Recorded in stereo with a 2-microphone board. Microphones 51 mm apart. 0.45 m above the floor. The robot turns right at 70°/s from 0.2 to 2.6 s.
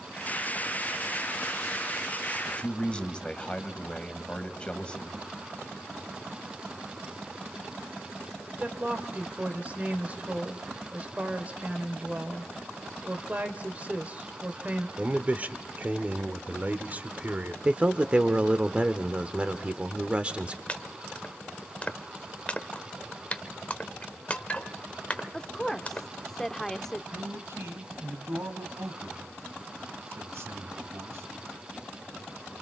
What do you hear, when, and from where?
2.5 s a man speaking: 30° left (ahead or behind), 2 m; by 5.3 s 20° left (ahead or behind), 2 m
8.6 s a woman speaking: 30° right (ahead or behind), 1.9 m
15.0 s a man speaking: 35° right (ahead or behind), 1.0 m
17.6 s a man speaking: 25° right (ahead or behind), 1.0 m
20.7 s chopping: 25° left (ahead or behind), 0.9 m
25.3 s a woman speaking: 5° left (ahead or behind), 0.8 m
27.1 s a man speaking: 60° right (ahead or behind), 2.5 m